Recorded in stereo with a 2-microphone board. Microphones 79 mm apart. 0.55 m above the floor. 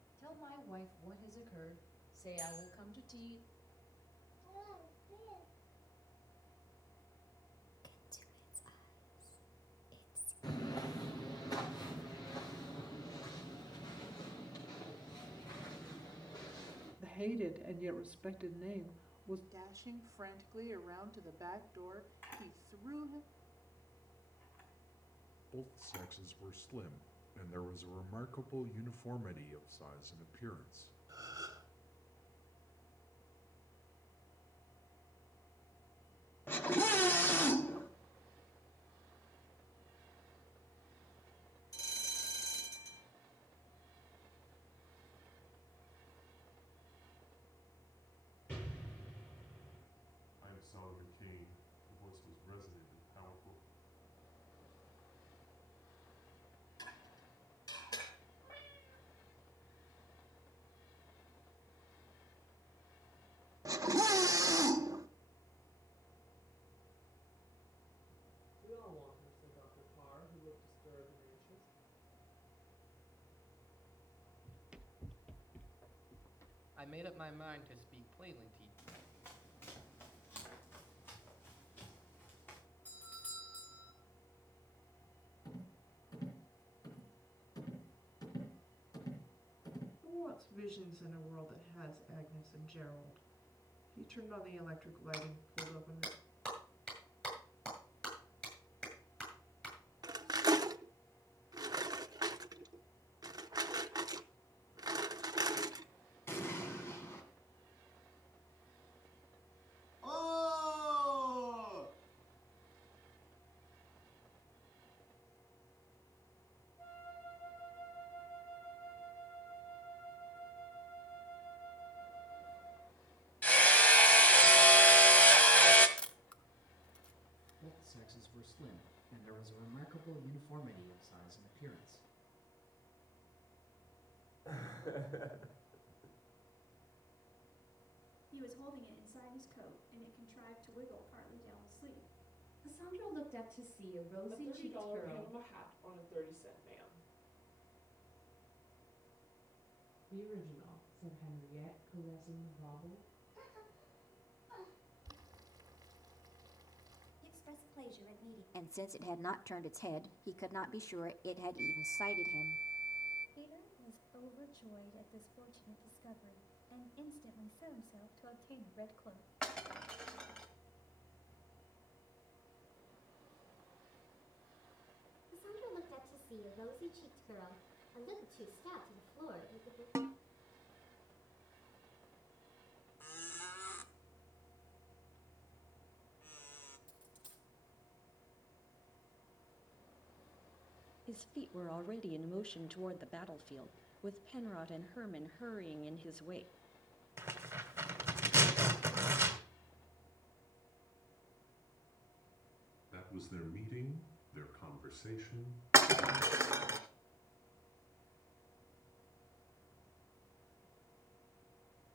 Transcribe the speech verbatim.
Tell my wife what has occurred. Say I will come to tea. Into its eyes. It's The hated and yet respected name was dashing frantically around to the back door. He threw him. Both sexes were slim, and there was a remarkable uniformity of size and appearance. I am Solomon Kane. The voice was resonant and powerful. We all want her, said Doctor Parr, who looked disturbed and anxious. I made up my mind to speak plainly to you. What's visions in a world that has Agnes and Gerald? He turned on the electric lighting, pulled open the Both sexes were slim, and there was a remarkable uniformity of size and appearance. He was holding it inside his coat, and it contrived to wiggle partly down the sleeve. Cassandra looked up to see a rosy-cheeked girl. A thirty dollar Panama hat on a thirty cent man. The original, said Henriette, caressing the bauble. Expressed pleasure at meeting. And since it had not turned its head, he could not be sure it had even sighted him. Peter was overjoyed at this fortunate discovery, and instantly set himself to obtain a red cloak. Cassandra looked up to see a rosy-cheeked girl, a little too stout to the floor with the... His feet were already in motion toward the battlefield, with Penrod and Herman hurrying in his wake. That was their meeting, their conversation.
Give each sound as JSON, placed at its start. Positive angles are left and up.
{"t": 0.2, "sound": "a woman speaking", "side_deg": 35, "distance_m": 4.0}
{"t": 2.4, "sound": "a bell", "side_deg": 55, "distance_m": 9.0}
{"t": 4.4, "sound": "a child speaking", "side_deg": 25, "distance_m": 9.5}
{"t": 7.8, "sound": "whispering", "side_deg": 60, "distance_m": 1.7}
{"t": 10.4, "sound": "footsteps", "side_deg": 55, "distance_m": 1.7}
{"t": 17.0, "sound": "a woman speaking", "side_deg": -15, "distance_m": 1.2}
{"t": 19.5, "sound": "a woman speaking", "side_deg": -45, "distance_m": 1.2}
{"t": 22.2, "sound": "a camera shutter", "side_deg": 25, "distance_m": 5.5}
{"t": 25.5, "sound": "a man speaking", "side_deg": 30, "distance_m": 1.4}
{"t": 31.1, "sound": "a gasp", "side_deg": -50, "distance_m": 1.8}
{"t": 36.5, "sound": "a scream", "side_deg": 25, "distance_m": 1.6}
{"t": 41.7, "sound": "a bell", "side_deg": 50, "distance_m": 1.7}
{"t": 48.5, "sound": "an explosion", "side_deg": 20, "distance_m": 9.0}
{"t": 50.4, "sound": "a man speaking", "side_deg": 60, "distance_m": 4.0}
{"t": 56.8, "sound": "dishes clattering", "side_deg": 60, "distance_m": 4.5}
{"t": 58.4, "sound": "a cat meowing", "side_deg": 40, "distance_m": 9.0}
{"t": 63.6, "sound": "a scream", "side_deg": -50, "distance_m": 1.1}
{"t": 68.6, "sound": "a woman speaking", "side_deg": 60, "distance_m": 7.0}
{"t": 74.5, "sound": "running footsteps", "side_deg": -25, "distance_m": 0.7}
{"t": 76.8, "sound": "a man speaking", "side_deg": -15, "distance_m": 1.5}
{"t": 78.8, "sound": "running footsteps", "side_deg": 30, "distance_m": 5.5}
{"t": 82.8, "sound": "a doorbell", "side_deg": 20, "distance_m": 4.0}
{"t": 85.5, "sound": "a rattle", "side_deg": 55, "distance_m": 3.5}
{"t": 90.0, "sound": "a woman speaking", "side_deg": 10, "distance_m": 7.0}
{"t": 95.1, "sound": "a clap", "side_deg": 15, "distance_m": 8.0}
{"t": 100.0, "sound": "cutlery clinking", "side_deg": -55, "distance_m": 0.6}
{"t": 106.3, "sound": "an explosion", "side_deg": 30, "distance_m": 2.5}
{"t": 110.0, "sound": "a shout", "side_deg": 0, "distance_m": 4.5}
{"t": 116.8, "sound": "a flute", "side_deg": 25, "distance_m": 7.0}
{"t": 123.4, "sound": "hammering", "side_deg": 20, "distance_m": 1.6}
{"t": 126.0, "sound": "a camera shutter", "side_deg": 10, "distance_m": 0.8}
{"t": 127.6, "sound": "a man speaking", "side_deg": 60, "distance_m": 5.0}
{"t": 134.4, "sound": "laughter", "side_deg": 50, "distance_m": 2.5}
{"t": 138.3, "sound": "a woman speaking", "side_deg": 60, "distance_m": 8.0}
{"t": 142.6, "sound": "a woman speaking", "side_deg": 30, "distance_m": 7.5}
{"t": 144.3, "sound": "a woman speaking", "side_deg": 25, "distance_m": 9.0}
{"t": 150.1, "sound": "a woman speaking", "side_deg": 50, "distance_m": 8.5}
{"t": 153.3, "sound": "a gasp", "side_deg": 10, "distance_m": 7.5}
{"t": 155.1, "sound": "boiling", "side_deg": -50, "distance_m": 1.8}
{"t": 157.2, "sound": "a woman speaking", "side_deg": 55, "distance_m": 3.5}
{"t": 158.5, "sound": "a woman speaking", "side_deg": 40, "distance_m": 0.8}
{"t": 161.6, "sound": "a flute", "side_deg": -5, "distance_m": 0.6}
{"t": 163.4, "sound": "a woman speaking", "side_deg": 60, "distance_m": 2.0}
{"t": 169.4, "sound": "breaking glass", "side_deg": 10, "distance_m": 2.0}
{"t": 175.3, "sound": "a woman speaking", "side_deg": 70, "distance_m": 5.5}
{"t": 179.9, "sound": "a snare drum", "side_deg": -40, "distance_m": 0.7}
{"t": 183.0, "sound": "a squeak", "side_deg": 25, "distance_m": 0.8}
{"t": 186.9, "sound": "a dropped coin", "side_deg": 85, "distance_m": 5.5}
{"t": 191.1, "sound": "a woman speaking", "side_deg": 10, "distance_m": 0.9}
{"t": 197.2, "sound": "tearing paper", "side_deg": -30, "distance_m": 1.8}
{"t": 202.9, "sound": "a man speaking", "side_deg": 55, "distance_m": 6.0}
{"t": 205.7, "sound": "breaking glass", "side_deg": -35, "distance_m": 1.5}